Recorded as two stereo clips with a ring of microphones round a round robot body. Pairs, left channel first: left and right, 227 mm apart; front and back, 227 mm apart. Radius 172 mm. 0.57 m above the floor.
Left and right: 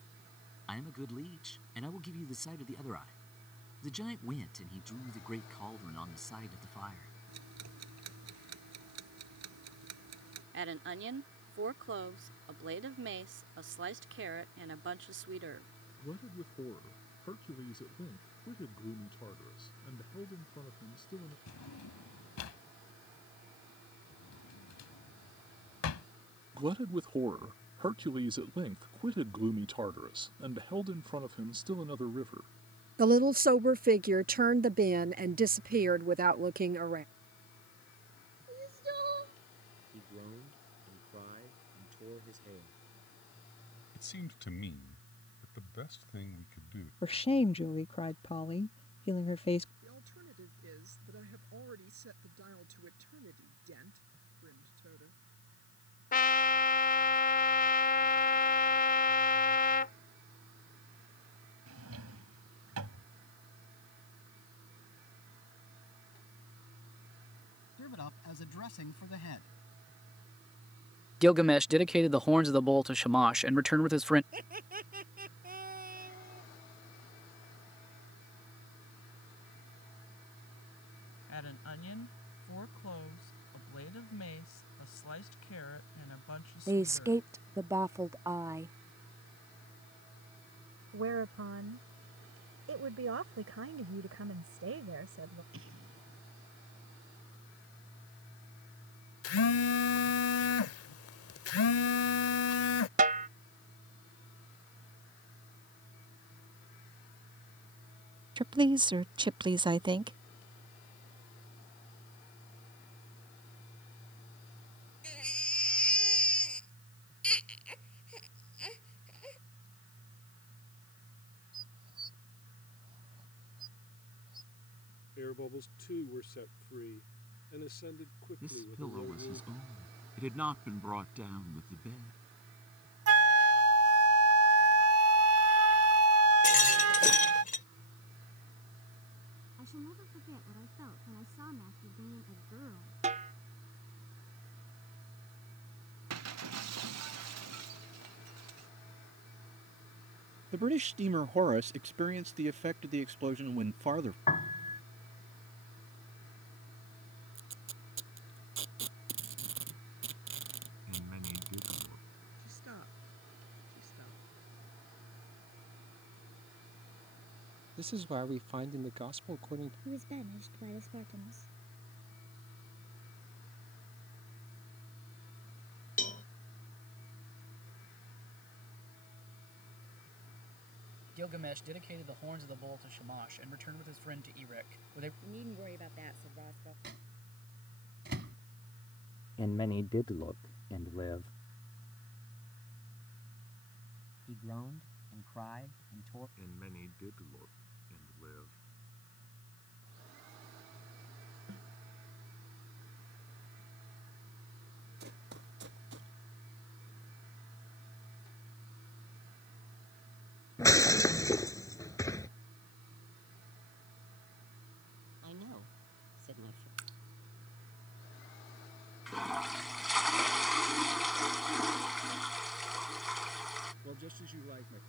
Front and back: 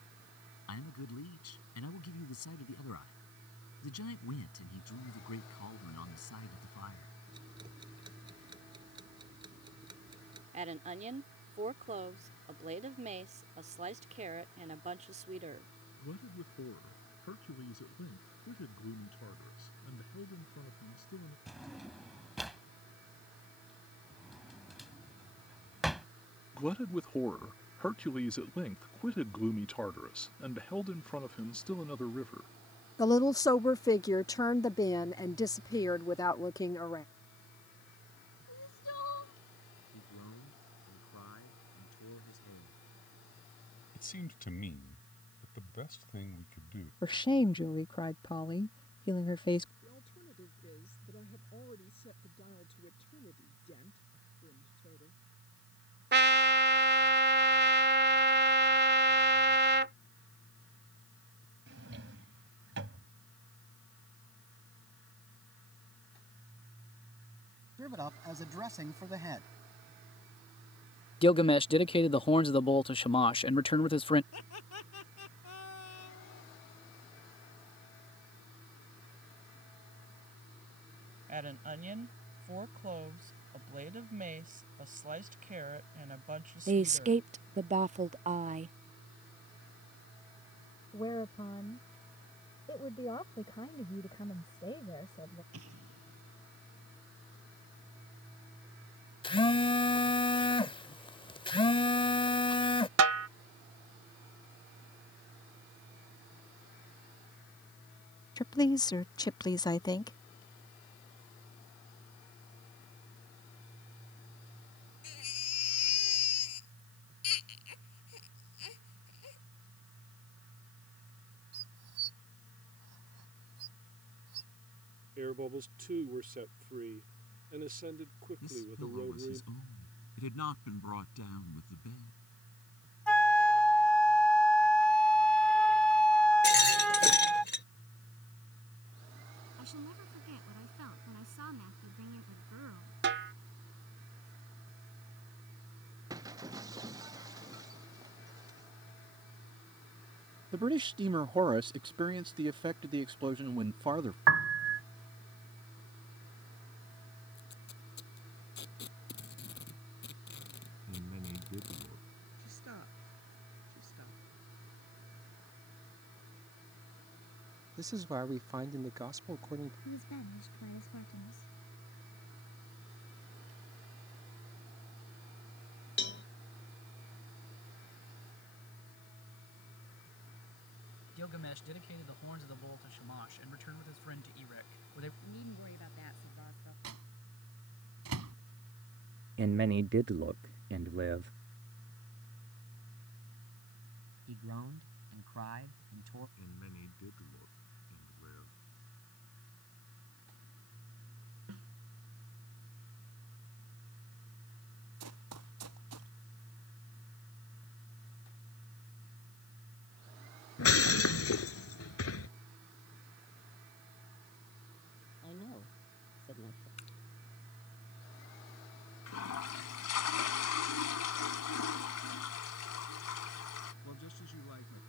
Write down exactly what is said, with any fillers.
I am a good leech, and I will give you the sight of the other eye. The giant went, and he drew the great cauldron on the side of the fire. Add an onion, four cloves, a blade of mace, a sliced carrot, and a bunch of sweet herb. Blended with horror, Hercules at length quitted gloomy Tartarus, and beheld in front of him still in a... Glutted with horror, Hercules at length quitted gloomy Tartarus, and beheld in front of him still another river. The little sober figure turned the bend and disappeared without looking around. You stole! He groaned and cried and tore his hair. It seemed to me that the best thing we could do... For shame, Julie, cried Polly, feeling her face... The alternative is that I have already set the dial to eternity, Dent, grinned Toto. Serve it up as a dressing for the head. Gilgamesh dedicated the horns of the bull to Shamash and returned with his friend. Add an onion, four cloves, a blade of mace, a sliced carrot, and a bunch of They escaped herb. The baffled eye. Whereupon, it would be awfully kind of you to come and stay there, said Loki. Tripleys or Chipleys, I think. Air bubbles too were set free and ascended quickly this with pillow was his own. It had not been brought down with the bed. I shall never forget what I felt when I saw Master bring in a girl. The British steamer Horace experienced the effect of the explosion when farther... This is why we find in the Gospel according to... He was banished by the Spartans. Gilgamesh dedicated the horns of the bull to Shamash and returned with his friend to Erech, where they... You needn't worry about that, said Roscoe. And many did look and live. He groaned and cried and tore... And many did look and live. I know, said Lefra. Well, just as you like, my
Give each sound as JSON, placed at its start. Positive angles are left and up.
{"t": 0.7, "sound": "a man speaking", "azimuth_deg": 0}
{"t": 7.3, "sound": "ticking", "azimuth_deg": -105}
{"t": 10.5, "sound": "a woman speaking", "azimuth_deg": -120}
{"t": 16.0, "sound": "a man speaking", "azimuth_deg": 20}
{"t": 21.5, "sound": "a drawer", "azimuth_deg": 90}
{"t": 26.6, "sound": "a man speaking", "azimuth_deg": -80}
{"t": 33.0, "sound": "a woman speaking", "azimuth_deg": -65}
{"t": 38.5, "sound": "crying", "azimuth_deg": -45}
{"t": 39.9, "sound": "a man speaking", "azimuth_deg": -35}
{"t": 44.0, "sound": "a man speaking", "azimuth_deg": 50}
{"t": 47.0, "sound": "a woman speaking", "azimuth_deg": 50}
{"t": 49.8, "sound": "a woman speaking", "azimuth_deg": -75}
{"t": 56.1, "sound": "a trumpet", "azimuth_deg": 145}
{"t": 61.7, "sound": "a drawer", "azimuth_deg": -125}
{"t": 67.8, "sound": "a man speaking", "azimuth_deg": 105}
{"t": 71.2, "sound": "a man speaking", "azimuth_deg": -5}
{"t": 74.3, "sound": "laughter", "azimuth_deg": -40}
{"t": 81.3, "sound": "a woman speaking", "azimuth_deg": 125}
{"t": 86.7, "sound": "a woman speaking", "azimuth_deg": -160}
{"t": 90.9, "sound": "a woman speaking", "azimuth_deg": -75}
{"t": 95.5, "sound": "an explosion", "azimuth_deg": -140}
{"t": 99.2, "sound": "a phone buzzing", "azimuth_deg": 70}
{"t": 103.0, "sound": "a snare drum", "azimuth_deg": -155}
{"t": 108.4, "sound": "a woman speaking", "azimuth_deg": -50}
{"t": 115.0, "sound": "a baby crying", "azimuth_deg": 5}
{"t": 121.5, "sound": "dishes clattering", "azimuth_deg": -165}
{"t": 125.2, "sound": "a man speaking", "azimuth_deg": 135}
{"t": 128.4, "sound": "a woman speaking", "azimuth_deg": -5}
{"t": 133.1, "sound": "a flute", "azimuth_deg": -85}
{"t": 136.4, "sound": "a rattle", "azimuth_deg": 40}
{"t": 139.6, "sound": "a woman speaking", "azimuth_deg": -170}
{"t": 143.0, "sound": "a snare drum", "azimuth_deg": -150}
{"t": 146.1, "sound": "breaking glass", "azimuth_deg": -100}
{"t": 150.5, "sound": "a man speaking", "azimuth_deg": -125}
{"t": 154.3, "sound": "a piano", "azimuth_deg": 160}
{"t": 157.3, "sound": "tape being pulled", "azimuth_deg": -60}
{"t": 160.9, "sound": "a man speaking", "azimuth_deg": -105}
{"t": 162.4, "sound": "a woman speaking", "azimuth_deg": -135}
{"t": 167.8, "sound": "a man speaking", "azimuth_deg": -125}
{"t": 169.8, "sound": "a woman speaking", "azimuth_deg": -30}
{"t": 176.0, "sound": "a cowbell", "azimuth_deg": 35}
{"t": 181.2, "sound": "a man speaking", "azimuth_deg": -40}
{"t": 185.2, "sound": "a woman speaking", "azimuth_deg": -35}
{"t": 186.8, "sound": "a microwave", "azimuth_deg": -150}
{"t": 189.4, "sound": "a man speaking", "azimuth_deg": 155}
{"t": 194.3, "sound": "a man speaking", "azimuth_deg": 180}
{"t": 196.4, "sound": "a man speaking", "azimuth_deg": 10}
{"t": 201.5, "sound": "a snare drum", "azimuth_deg": -145}
{"t": 205.0, "sound": "running footsteps", "azimuth_deg": -150}
{"t": 210.6, "sound": "breaking glass", "azimuth_deg": 15}
{"t": 215.2, "sound": "a woman speaking", "azimuth_deg": -75}
{"t": 216.8, "sound": "dripping", "azimuth_deg": -70}
{"t": 219.1, "sound": "a toilet flushing", "azimuth_deg": 0}
{"t": 223.8, "sound": "a man speaking", "azimuth_deg": -40}